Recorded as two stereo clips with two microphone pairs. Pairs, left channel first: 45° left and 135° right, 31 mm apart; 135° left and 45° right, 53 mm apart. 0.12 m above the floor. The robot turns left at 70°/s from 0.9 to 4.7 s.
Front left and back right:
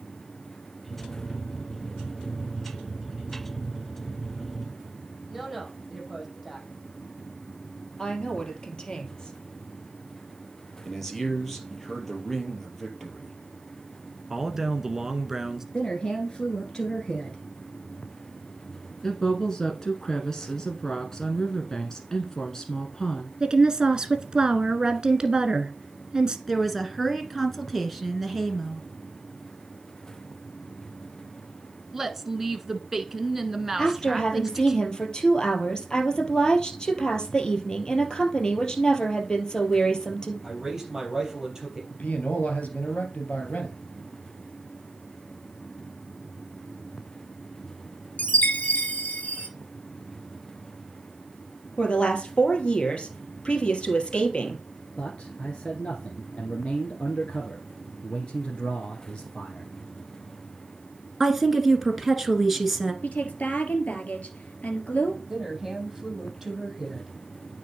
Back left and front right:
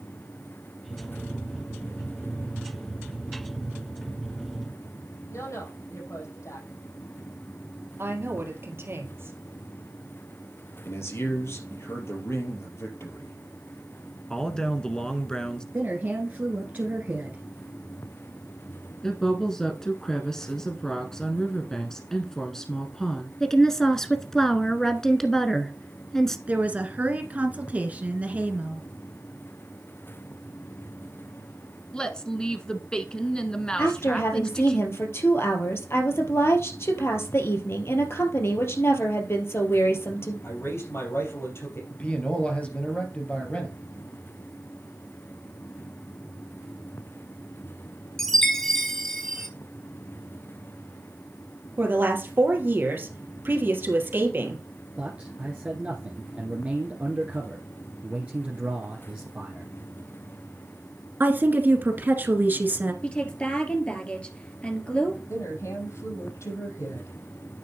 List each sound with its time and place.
5.3 s a woman speaking: 140° left, 6 m
8.0 s a woman speaking: 15° right, 2.5 m
10.8 s a man speaking: 125° left, 3 m
14.3 s a man speaking: 175° left, 1.1 m
15.7 s a woman speaking: 10° right, 1.7 m
19.0 s a woman speaking: 80° left, 1.3 m
23.4 s a woman speaking: 160° right, 1.1 m
26.5 s a woman speaking: 40° right, 1.4 m
31.9 s a woman speaking: 160° left, 1.1 m
33.8 s a woman speaking: 110° left, 2.5 m
40.4 s a man speaking: 155° left, 3.5 m
41.9 s a man speaking: 75° left, 3 m
48.2 s a chime: 55° left, 0.8 m
51.8 s a woman speaking: 5° right, 2.5 m
55.0 s a man speaking: 10° left, 1.6 m
61.2 s a woman speaking: 50° right, 1.6 m
63.0 s a woman speaking: 70° left, 2.5 m
65.3 s a woman speaking: 145° left, 5 m